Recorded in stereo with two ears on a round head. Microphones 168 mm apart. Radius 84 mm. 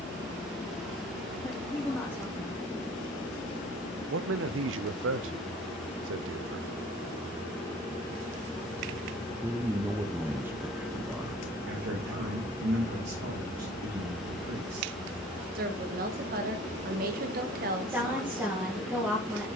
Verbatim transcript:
What men are these you refer to? Said Deirdre. Will you know what Long's purposes are? After a time, a number of scholars began to place. Serve with melted butter, a maître d'hôtel. Don, Don, go off my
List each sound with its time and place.
1.4 s a woman speaking: 10° left (ahead or behind), 1.3 m
4.1 s a man speaking: 70° right (ahead or behind), 0.6 m
9.4 s a man speaking: 10° right (ahead or behind), 0.6 m
11.7 s a man speaking: 60° right (ahead or behind), 1.7 m
15.6 s a woman speaking: 50° right (ahead or behind), 1.3 m
17.9 s a woman speaking: 10° right (ahead or behind), 1.9 m